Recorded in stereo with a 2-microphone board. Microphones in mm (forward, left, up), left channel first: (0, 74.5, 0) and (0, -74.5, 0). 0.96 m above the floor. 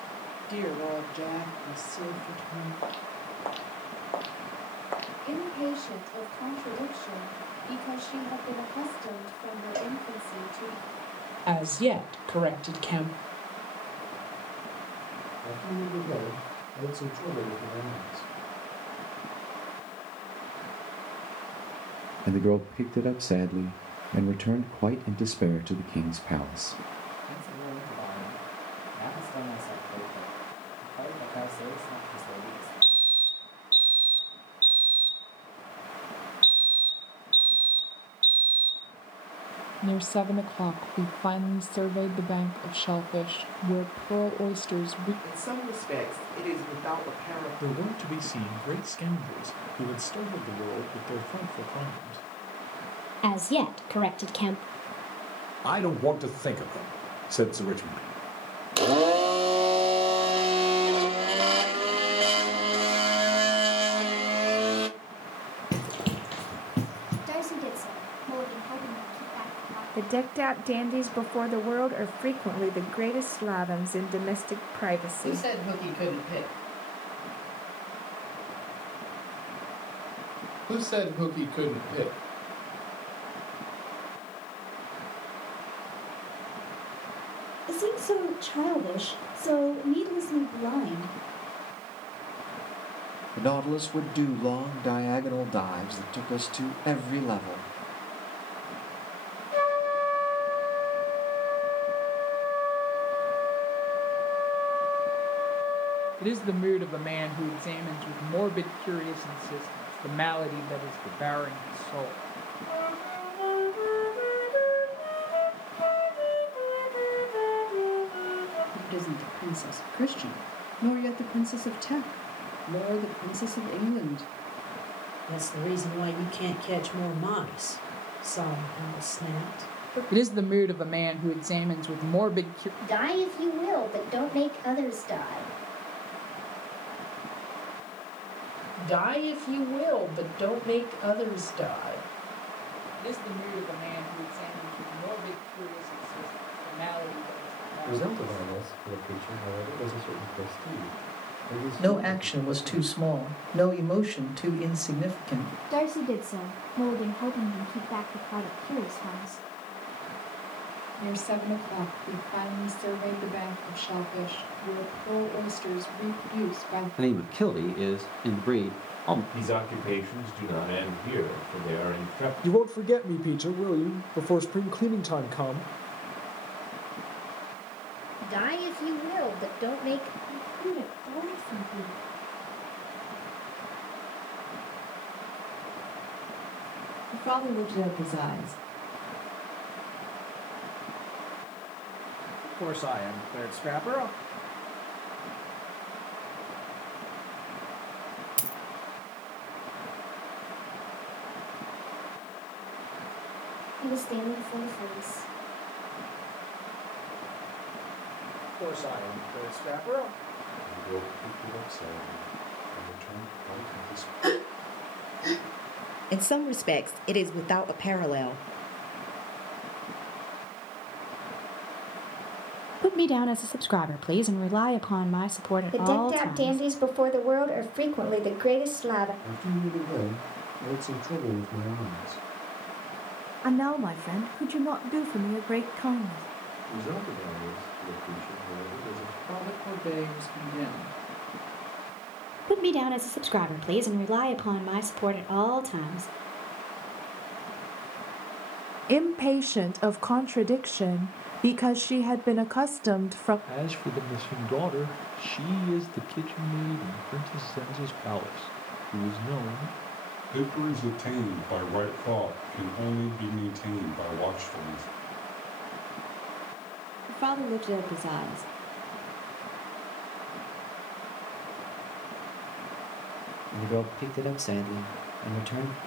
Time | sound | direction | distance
0.5 | a woman speaking | 65° left (ahead or behind) | 1.3 m
2.8 | footsteps | 60° left (ahead or behind) | 1.7 m
5.2 | a woman speaking | 75° left (ahead or behind) | 3.5 m
9.8 | a cowbell | 65° right (ahead or behind) | 1.0 m
11.5 | a woman speaking | 35° right (ahead or behind) | 1.3 m
15.4 | a man speaking | 75° left (ahead or behind) | 4 m
22.3 | a man speaking | 60° right (ahead or behind) | 0.5 m
27.3 | a man speaking | 60° left (ahead or behind) | 5 m
32.8 | a fire alarm | 60° left (ahead or behind) | 3 m
39.8 | a woman speaking | 35° left (ahead or behind) | 0.5 m
45.2 | a woman speaking | 15° right (ahead or behind) | 2.0 m
47.6 | a man speaking | 55° left (ahead or behind) | 1.3 m
53.2 | a woman speaking | 40° left (ahead or behind) | 1.0 m
55.6 | a man speaking | 25° left (ahead or behind) | 1.1 m
58.8 | a blender | 40° right (ahead or behind) | 0.9 m
65.7 | running footsteps | 25° left (ahead or behind) | 1.5 m
67.3 | a woman speaking | 25° right (ahead or behind) | 2 m
69.9 | a woman speaking | 15° right (ahead or behind) | 0.7 m
75.2 | a man speaking | 75° left (ahead or behind) | 4.5 m
80.7 | a man speaking | 30° right (ahead or behind) | 1.5 m
87.7 | a woman speaking | 40° left (ahead or behind) | 2.5 m
93.4 | a man speaking | 35° left (ahead or behind) | 1.3 m
99.5 | a trumpet | 75° left (ahead or behind) | 2.5 m
106.2 | a woman speaking | 10° left (ahead or behind) | 0.5 m
112.7 | a flute | 45° left (ahead or behind) | 1.9 m
118.8 | a woman speaking | 75° left (ahead or behind) | 1.5 m
125.3 | a woman speaking | 50° left (ahead or behind) | 2.0 m
130.1 | a woman speaking | 25° right (ahead or behind) | 0.5 m
132.8 | a woman speaking | 75° left (ahead or behind) | 4 m
138.8 | a woman speaking | 40° left (ahead or behind) | 2 m
143.0 | a woman speaking | 65° left (ahead or behind) | 5 m
147.8 | a man speaking | 30° right (ahead or behind) | 1.5 m
151.8 | a man speaking | 5° right (ahead or behind) | 1.6 m
155.7 | a woman speaking | 25° left (ahead or behind) | 1.0 m
161.0 | a woman speaking | 80° left | 2 m
167.0 | a man speaking | 5° left (ahead or behind) | 0.8 m
169.3 | a man speaking | 65° left (ahead or behind) | 3.5 m
172.4 | a man speaking | 25° left (ahead or behind) | 0.7 m
178.2 | a woman speaking | 70° left (ahead or behind) | 1.3 m
180.3 | a woman speaking | 65° left (ahead or behind) | 4.5 m
187.1 | a woman speaking | 65° left (ahead or behind) | 3 m
192.4 | a man speaking | 10° left (ahead or behind) | 0.9 m
198.4 | a dropped coin | 65° right (ahead or behind) | 1.0 m
203.8 | a woman speaking | 75° left (ahead or behind) | 3.5 m
208.4 | a man speaking | 35° left (ahead or behind) | 2.5 m
210.7 | a man speaking | 70° left (ahead or behind) | 3.5 m
214.2 | a gasp | 20° left (ahead or behind) | 3 m
216.1 | a woman speaking | 65° left (ahead or behind) | 0.7 m
222.8 | a woman speaking | 30° left (ahead or behind) | 0.6 m
225.7 | a woman speaking | 30° right (ahead or behind) | 1.4 m
229.2 | a man speaking | 15° right (ahead or behind) | 1.5 m
233.4 | a woman speaking | 15° right (ahead or behind) | 0.9 m
236.7 | a man speaking | 5° left (ahead or behind) | 2.5 m
239.3 | a woman speaking | 10° left (ahead or behind) | 2.5 m
242.5 | a woman speaking | 45° right (ahead or behind) | 1.0 m
248.9 | a woman speaking | 15° right (ahead or behind) | 0.5 m
253.5 | a man speaking | 5° left (ahead or behind) | 0.8 m
260.3 | a man speaking | 80° left | 4.5 m
267.1 | a woman speaking | 45° right (ahead or behind) | 0.9 m
273.5 | a man speaking | 50° left (ahead or behind) | 1.3 m